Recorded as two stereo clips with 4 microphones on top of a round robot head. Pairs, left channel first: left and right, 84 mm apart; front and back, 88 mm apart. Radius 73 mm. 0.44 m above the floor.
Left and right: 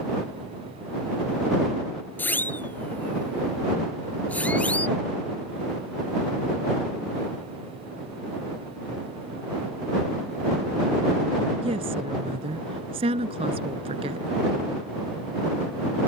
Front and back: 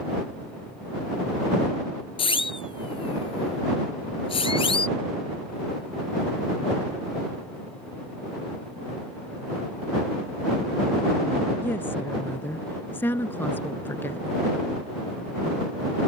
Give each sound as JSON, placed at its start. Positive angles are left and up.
{"t": 2.2, "sound": "a siren", "azimuth_deg": 15}
{"t": 11.6, "sound": "a woman speaking", "azimuth_deg": -75}